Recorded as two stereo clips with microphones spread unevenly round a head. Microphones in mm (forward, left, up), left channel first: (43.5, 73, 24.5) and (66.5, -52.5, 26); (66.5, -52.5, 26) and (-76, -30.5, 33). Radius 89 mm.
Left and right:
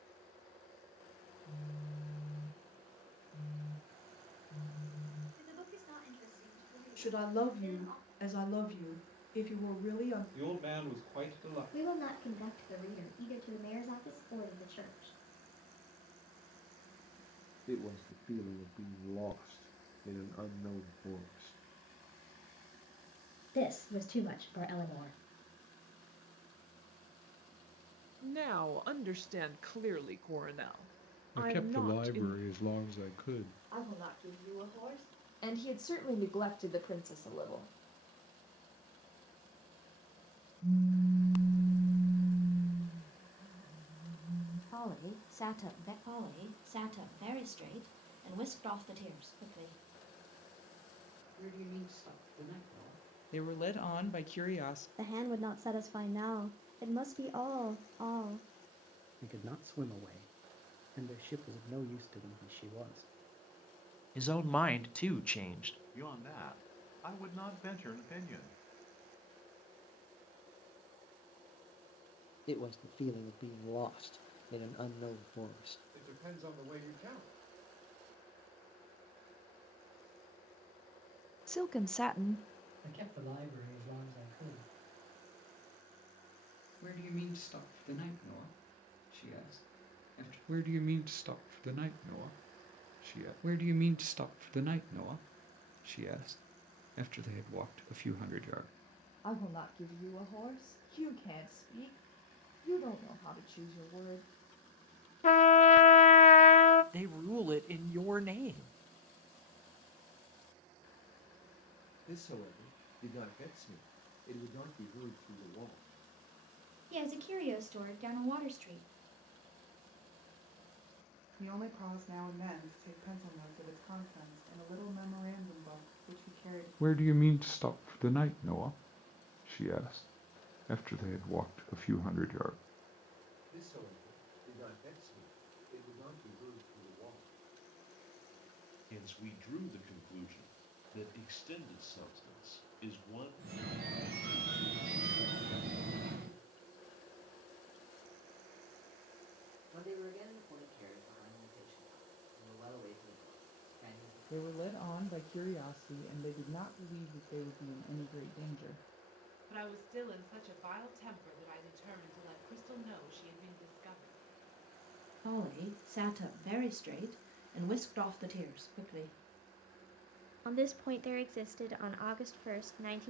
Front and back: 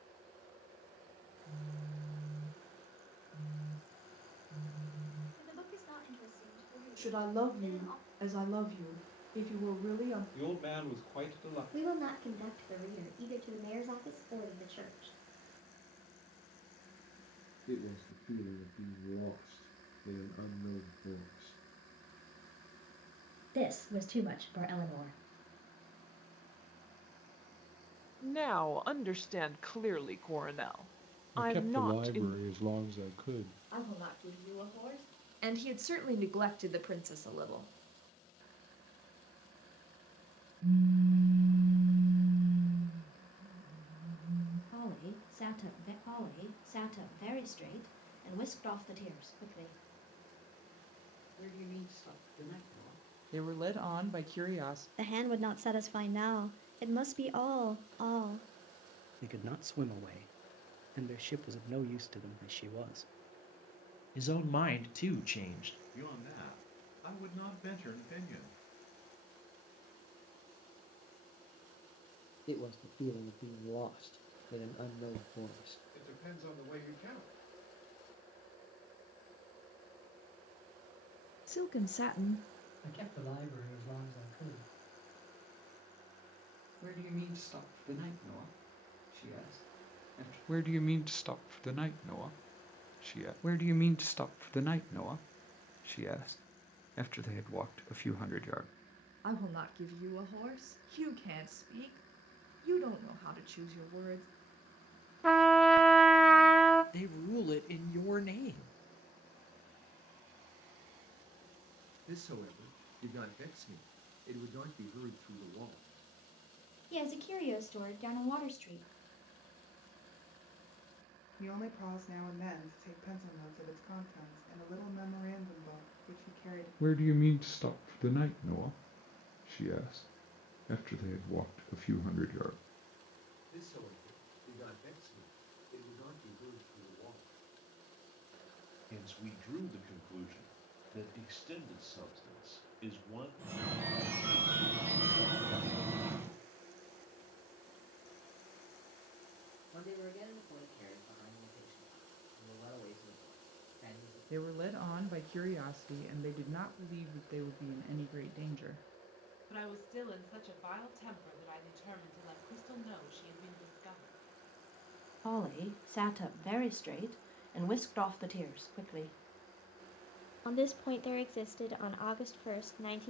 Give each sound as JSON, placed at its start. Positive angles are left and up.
{"t": 1.3, "sound": "a phone buzzing", "azimuth_deg": 100, "distance_m": 3.0}
{"t": 5.4, "sound": "a woman speaking", "azimuth_deg": -60, "distance_m": 5.0}
{"t": 7.0, "sound": "a woman speaking", "azimuth_deg": 100, "distance_m": 2.0}
{"t": 10.3, "sound": "a man speaking", "azimuth_deg": -45, "distance_m": 5.5}
{"t": 11.7, "sound": "a woman speaking", "azimuth_deg": 110, "distance_m": 3.0}
{"t": 17.7, "sound": "a man speaking", "azimuth_deg": 20, "distance_m": 1.0}
{"t": 23.6, "sound": "a woman speaking", "azimuth_deg": 130, "distance_m": 1.5}
{"t": 28.2, "sound": "a woman speaking", "azimuth_deg": -90, "distance_m": 0.6}
{"t": 31.4, "sound": "a man speaking", "azimuth_deg": 110, "distance_m": 0.6}
{"t": 33.7, "sound": "a woman speaking", "azimuth_deg": -40, "distance_m": 5.5}
{"t": 35.4, "sound": "a woman speaking", "azimuth_deg": 165, "distance_m": 1.3}
{"t": 40.6, "sound": "a pop", "azimuth_deg": -155, "distance_m": 0.6}
{"t": 44.7, "sound": "a woman speaking", "azimuth_deg": 35, "distance_m": 0.9}
{"t": 46.0, "sound": "a woman speaking", "azimuth_deg": -40, "distance_m": 2.5}
{"t": 51.4, "sound": "a man speaking", "azimuth_deg": -25, "distance_m": 4.5}
{"t": 53.3, "sound": "a woman speaking", "azimuth_deg": 105, "distance_m": 0.7}
{"t": 55.0, "sound": "a woman speaking", "azimuth_deg": -155, "distance_m": 0.8}
{"t": 59.2, "sound": "a man speaking", "azimuth_deg": -160, "distance_m": 0.6}
{"t": 64.2, "sound": "a man speaking", "azimuth_deg": 20, "distance_m": 0.9}
{"t": 65.9, "sound": "a man speaking", "azimuth_deg": 25, "distance_m": 1.5}
{"t": 72.5, "sound": "a man speaking", "azimuth_deg": 50, "distance_m": 0.8}
{"t": 75.9, "sound": "a woman speaking", "azimuth_deg": -25, "distance_m": 4.5}
{"t": 81.5, "sound": "a woman speaking", "azimuth_deg": 15, "distance_m": 0.5}
{"t": 82.8, "sound": "a man speaking", "azimuth_deg": -55, "distance_m": 6.0}
{"t": 86.8, "sound": "a man speaking", "azimuth_deg": 95, "distance_m": 3.5}
{"t": 90.5, "sound": "a man speaking", "azimuth_deg": -95, "distance_m": 1.1}
{"t": 93.4, "sound": "a man speaking", "azimuth_deg": -85, "distance_m": 1.0}
{"t": 99.2, "sound": "a woman speaking", "azimuth_deg": 165, "distance_m": 1.1}
{"t": 105.2, "sound": "a trumpet", "azimuth_deg": 80, "distance_m": 0.5}
{"t": 106.9, "sound": "a man speaking", "azimuth_deg": -5, "distance_m": 0.9}
{"t": 112.1, "sound": "a man speaking", "azimuth_deg": 155, "distance_m": 1.4}
{"t": 116.9, "sound": "a woman speaking", "azimuth_deg": -50, "distance_m": 2.0}
{"t": 121.4, "sound": "a woman speaking", "azimuth_deg": -30, "distance_m": 1.8}
{"t": 126.8, "sound": "a man speaking", "azimuth_deg": 20, "distance_m": 0.7}
{"t": 133.5, "sound": "a man speaking", "azimuth_deg": -35, "distance_m": 5.5}
{"t": 138.9, "sound": "a man speaking", "azimuth_deg": 85, "distance_m": 2.0}
{"t": 143.4, "sound": "a phone ringing", "azimuth_deg": -115, "distance_m": 0.9}
{"t": 149.7, "sound": "a man speaking", "azimuth_deg": -30, "distance_m": 3.5}
{"t": 154.3, "sound": "a woman speaking", "azimuth_deg": 165, "distance_m": 0.7}
{"t": 159.5, "sound": "a woman speaking", "azimuth_deg": -55, "distance_m": 3.0}
{"t": 165.2, "sound": "a woman speaking", "azimuth_deg": -90, "distance_m": 1.7}
{"t": 170.4, "sound": "a woman speaking", "azimuth_deg": -60, "distance_m": 0.6}